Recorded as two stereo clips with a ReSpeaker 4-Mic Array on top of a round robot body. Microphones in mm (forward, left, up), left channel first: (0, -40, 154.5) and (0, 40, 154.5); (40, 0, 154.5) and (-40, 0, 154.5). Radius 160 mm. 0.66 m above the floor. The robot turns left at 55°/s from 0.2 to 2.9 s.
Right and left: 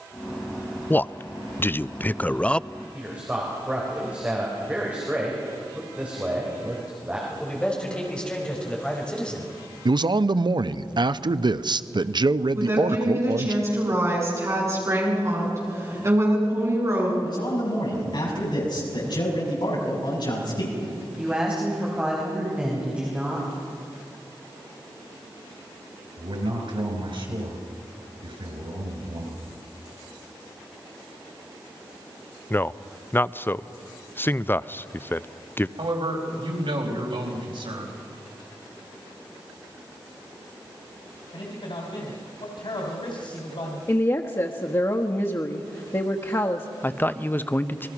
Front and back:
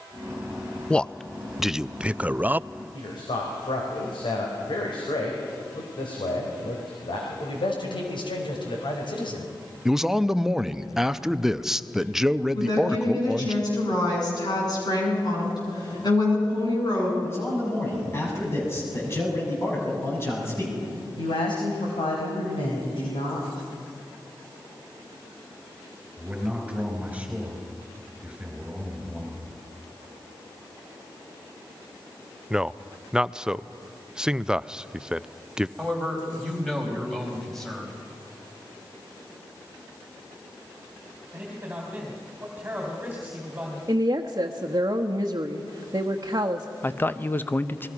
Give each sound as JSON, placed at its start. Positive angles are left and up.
{"t": 0.9, "sound": "a man speaking", "azimuth_deg": -60, "distance_m": 0.5}
{"t": 2.9, "sound": "a man speaking", "azimuth_deg": 15, "distance_m": 4.0}
{"t": 7.3, "sound": "a man speaking", "azimuth_deg": -10, "distance_m": 4.5}
{"t": 9.8, "sound": "a man speaking", "azimuth_deg": 95, "distance_m": 0.8}
{"t": 12.5, "sound": "a woman speaking", "azimuth_deg": 35, "distance_m": 8.5}
{"t": 17.2, "sound": "a man speaking", "azimuth_deg": -60, "distance_m": 7.0}
{"t": 21.2, "sound": "a woman speaking", "azimuth_deg": 15, "distance_m": 4.5}
{"t": 26.2, "sound": "a man speaking", "azimuth_deg": 105, "distance_m": 6.0}
{"t": 32.5, "sound": "a man speaking", "azimuth_deg": -110, "distance_m": 0.6}
{"t": 35.8, "sound": "a man speaking", "azimuth_deg": 85, "distance_m": 5.0}
{"t": 41.3, "sound": "a man speaking", "azimuth_deg": -105, "distance_m": 3.5}
{"t": 43.9, "sound": "a woman speaking", "azimuth_deg": -135, "distance_m": 1.3}
{"t": 46.8, "sound": "a man speaking", "azimuth_deg": -45, "distance_m": 1.0}